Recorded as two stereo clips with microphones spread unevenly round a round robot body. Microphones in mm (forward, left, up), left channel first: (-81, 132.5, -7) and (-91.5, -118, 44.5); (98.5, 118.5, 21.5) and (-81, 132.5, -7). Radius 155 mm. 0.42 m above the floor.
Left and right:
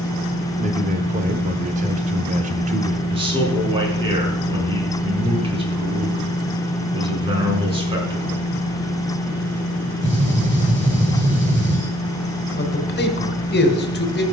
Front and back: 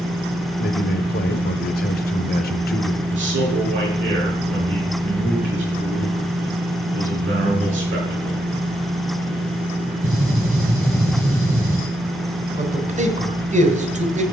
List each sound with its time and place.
0.6 s a man speaking: 25° right, 1.1 m
3.1 s a man speaking: 165° right, 5.5 m
10.0 s a gunshot: 155° right, 8.5 m
12.6 s a man speaking: 130° left, 2.5 m